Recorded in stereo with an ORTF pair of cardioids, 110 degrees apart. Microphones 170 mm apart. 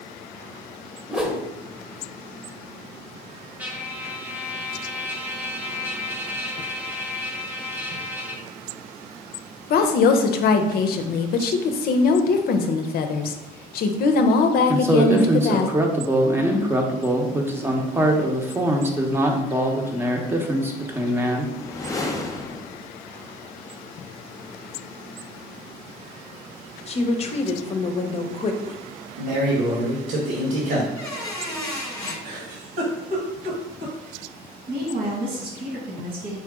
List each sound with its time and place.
1.1 s a whoosh: straight ahead, 1.0 m
3.6 s a trumpet: 10° right, 1.0 m
9.7 s a woman speaking: 65° left, 0.6 m
14.7 s a man speaking: 15° right, 0.8 m
21.6 s a whoosh: 20° left, 0.7 m
26.9 s a woman speaking: 35° left, 0.7 m
29.2 s a man speaking: 65° right, 1.2 m
30.9 s a squeak: 20° left, 1.2 m
32.2 s a giggle: 60° right, 1.4 m
34.7 s a woman speaking: 60° right, 1.5 m